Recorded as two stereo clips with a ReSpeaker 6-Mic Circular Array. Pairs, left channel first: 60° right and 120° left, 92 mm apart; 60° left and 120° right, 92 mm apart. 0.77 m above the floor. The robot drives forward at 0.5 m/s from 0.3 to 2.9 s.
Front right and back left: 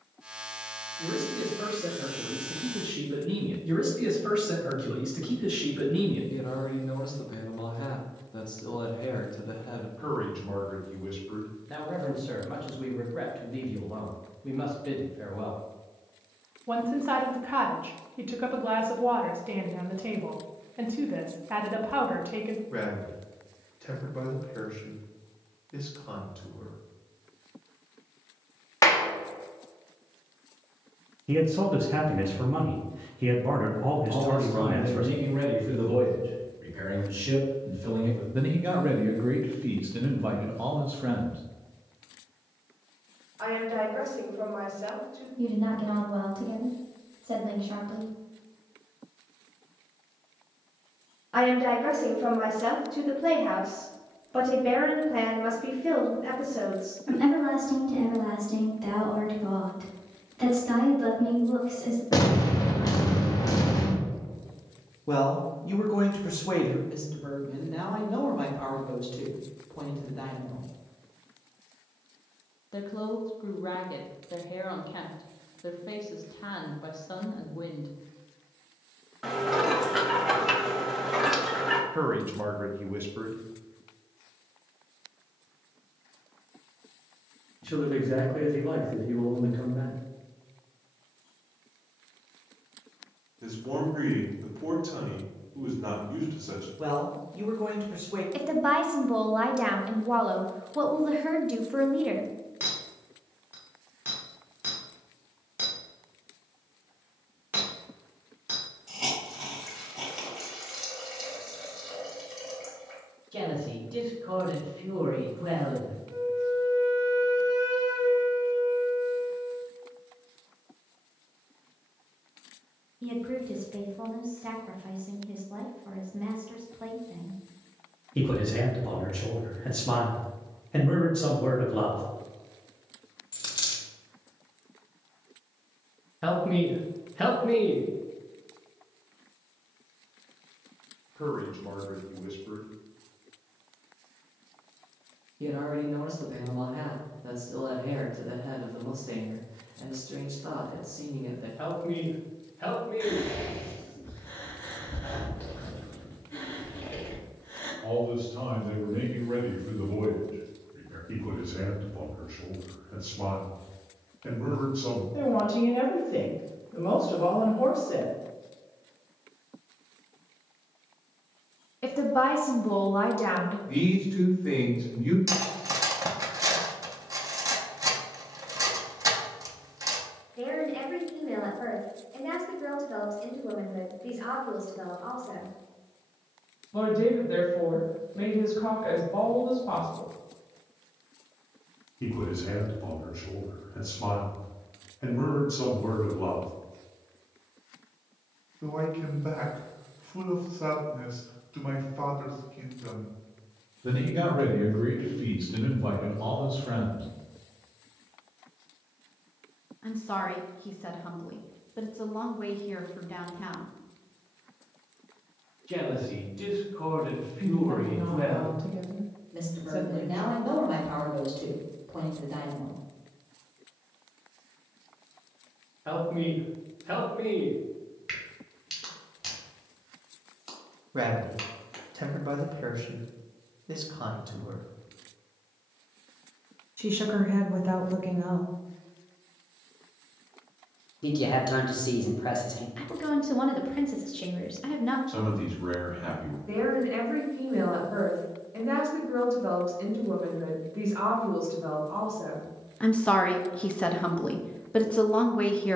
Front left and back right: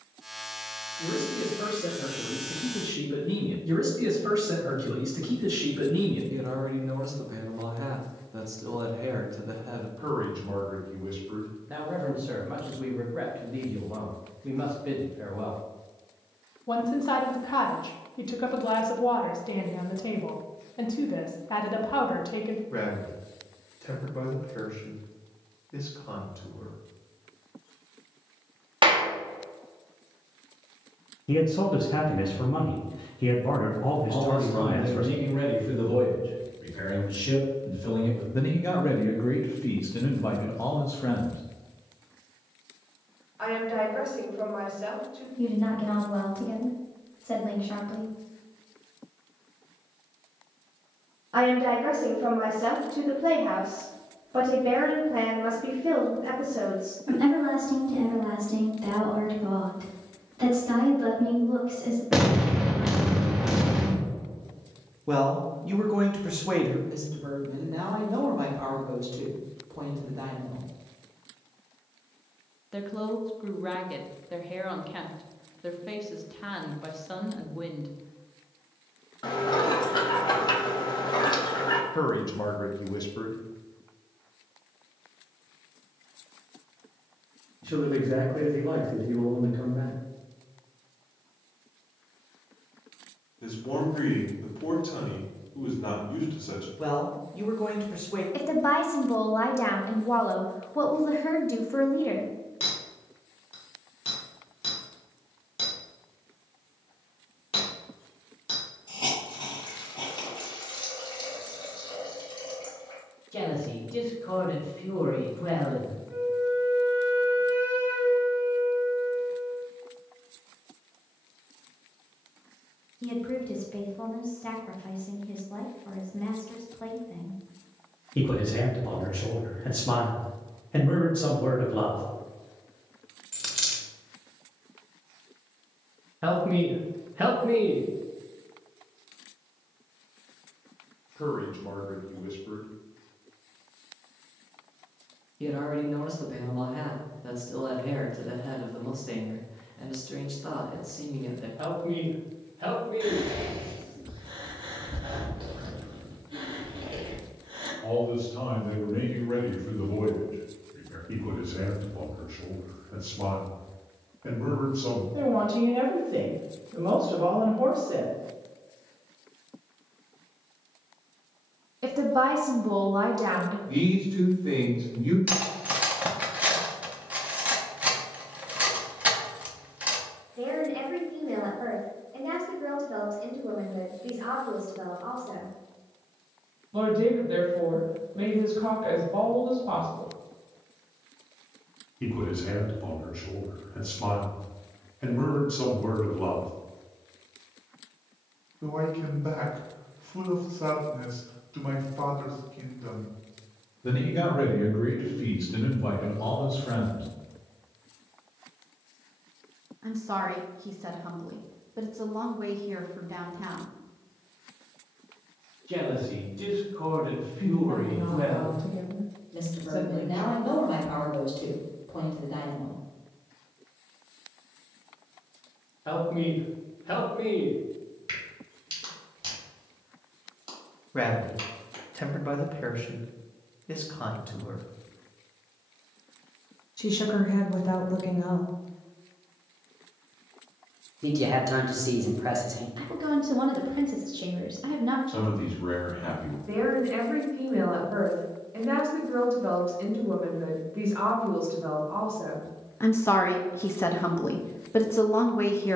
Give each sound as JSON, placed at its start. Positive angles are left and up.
{"t": 1.0, "sound": "a man speaking", "azimuth_deg": 35, "distance_m": 1.2}
{"t": 3.6, "sound": "a man speaking", "azimuth_deg": -160, "distance_m": 1.9}
{"t": 6.3, "sound": "a man speaking", "azimuth_deg": -75, "distance_m": 0.7}
{"t": 10.0, "sound": "a man speaking", "azimuth_deg": -145, "distance_m": 1.7}
{"t": 11.7, "sound": "a man speaking", "azimuth_deg": -145, "distance_m": 1.0}
{"t": 16.7, "sound": "a woman speaking", "azimuth_deg": 60, "distance_m": 0.7}
{"t": 22.7, "sound": "a man speaking", "azimuth_deg": 15, "distance_m": 1.3}
{"t": 28.8, "sound": "a clap", "azimuth_deg": -110, "distance_m": 0.7}
{"t": 31.3, "sound": "a man speaking", "azimuth_deg": 65, "distance_m": 0.6}
{"t": 34.1, "sound": "a man speaking", "azimuth_deg": 70, "distance_m": 1.9}
{"t": 38.3, "sound": "a man speaking", "azimuth_deg": 75, "distance_m": 0.5}
{"t": 43.4, "sound": "a woman speaking", "azimuth_deg": 165, "distance_m": 1.8}
{"t": 45.4, "sound": "a woman speaking", "azimuth_deg": 130, "distance_m": 1.4}
{"t": 51.3, "sound": "a woman speaking", "azimuth_deg": -150, "distance_m": 0.9}
{"t": 57.1, "sound": "a woman speaking", "azimuth_deg": -150, "distance_m": 1.9}
{"t": 62.1, "sound": "an explosion", "azimuth_deg": -35, "distance_m": 0.7}
{"t": 65.1, "sound": "a man speaking", "azimuth_deg": -45, "distance_m": 0.6}
{"t": 66.9, "sound": "a woman speaking", "azimuth_deg": -130, "distance_m": 1.2}
{"t": 72.7, "sound": "a woman speaking", "azimuth_deg": -30, "distance_m": 0.6}
{"t": 79.2, "sound": "dishes clattering", "azimuth_deg": 35, "distance_m": 0.6}
{"t": 81.9, "sound": "a man speaking", "azimuth_deg": 65, "distance_m": 0.6}
{"t": 87.6, "sound": "a man speaking", "azimuth_deg": -145, "distance_m": 1.2}
{"t": 93.4, "sound": "a man speaking", "azimuth_deg": 75, "distance_m": 1.3}
{"t": 96.8, "sound": "a man speaking", "azimuth_deg": 115, "distance_m": 1.1}
{"t": 98.3, "sound": "a woman speaking", "azimuth_deg": 50, "distance_m": 0.6}
{"t": 102.6, "sound": "a clink", "azimuth_deg": 55, "distance_m": 1.0}
{"t": 108.9, "sound": "a hiss", "azimuth_deg": 35, "distance_m": 1.6}
{"t": 113.3, "sound": "a man speaking", "azimuth_deg": 115, "distance_m": 1.4}
{"t": 116.1, "sound": "a flute", "azimuth_deg": 170, "distance_m": 0.9}
{"t": 123.0, "sound": "a woman speaking", "azimuth_deg": 95, "distance_m": 0.8}
{"t": 128.2, "sound": "a man speaking", "azimuth_deg": 5, "distance_m": 1.0}
{"t": 133.3, "sound": "a dropped coin", "azimuth_deg": -25, "distance_m": 1.0}
{"t": 136.2, "sound": "a man speaking", "azimuth_deg": -135, "distance_m": 0.7}
{"t": 141.2, "sound": "a man speaking", "azimuth_deg": 20, "distance_m": 1.3}
{"t": 145.4, "sound": "a man speaking", "azimuth_deg": 150, "distance_m": 0.9}
{"t": 151.6, "sound": "a man speaking", "azimuth_deg": -130, "distance_m": 1.9}
{"t": 153.0, "sound": "whispering", "azimuth_deg": -120, "distance_m": 1.2}
{"t": 157.8, "sound": "a man speaking", "azimuth_deg": 105, "distance_m": 1.4}
{"t": 161.1, "sound": "a man speaking", "azimuth_deg": -170, "distance_m": 1.4}
{"t": 165.1, "sound": "a woman speaking", "azimuth_deg": -100, "distance_m": 0.9}
{"t": 171.8, "sound": "a woman speaking", "azimuth_deg": -110, "distance_m": 0.6}
{"t": 173.7, "sound": "a man speaking", "azimuth_deg": -140, "distance_m": 1.9}
{"t": 175.3, "sound": "cutlery clinking", "azimuth_deg": 170, "distance_m": 0.6}
{"t": 180.4, "sound": "a woman speaking", "azimuth_deg": -150, "distance_m": 1.7}
{"t": 186.7, "sound": "a woman speaking", "azimuth_deg": -110, "distance_m": 1.2}
{"t": 192.0, "sound": "a man speaking", "azimuth_deg": -15, "distance_m": 1.7}
{"t": 198.6, "sound": "a man speaking", "azimuth_deg": -170, "distance_m": 1.6}
{"t": 203.8, "sound": "a man speaking", "azimuth_deg": 100, "distance_m": 1.3}
{"t": 209.8, "sound": "a woman speaking", "azimuth_deg": -110, "distance_m": 0.6}
{"t": 215.7, "sound": "a man speaking", "azimuth_deg": -155, "distance_m": 1.4}
{"t": 217.4, "sound": "a woman speaking", "azimuth_deg": 50, "distance_m": 0.7}
{"t": 219.3, "sound": "a woman speaking", "azimuth_deg": 50, "distance_m": 1.8}
{"t": 225.8, "sound": "a man speaking", "azimuth_deg": 60, "distance_m": 1.6}
{"t": 228.1, "sound": "a crack", "azimuth_deg": -150, "distance_m": 1.6}
{"t": 230.9, "sound": "a man speaking", "azimuth_deg": 130, "distance_m": 0.8}
{"t": 236.8, "sound": "a woman speaking", "azimuth_deg": 65, "distance_m": 0.7}
{"t": 241.0, "sound": "a man speaking", "azimuth_deg": -80, "distance_m": 0.8}
{"t": 242.8, "sound": "a woman speaking", "azimuth_deg": -140, "distance_m": 0.6}
{"t": 245.1, "sound": "a man speaking", "azimuth_deg": 40, "distance_m": 1.3}
{"t": 246.5, "sound": "a woman speaking", "azimuth_deg": 180, "distance_m": 1.4}
{"t": 252.8, "sound": "a woman speaking", "azimuth_deg": 10, "distance_m": 0.5}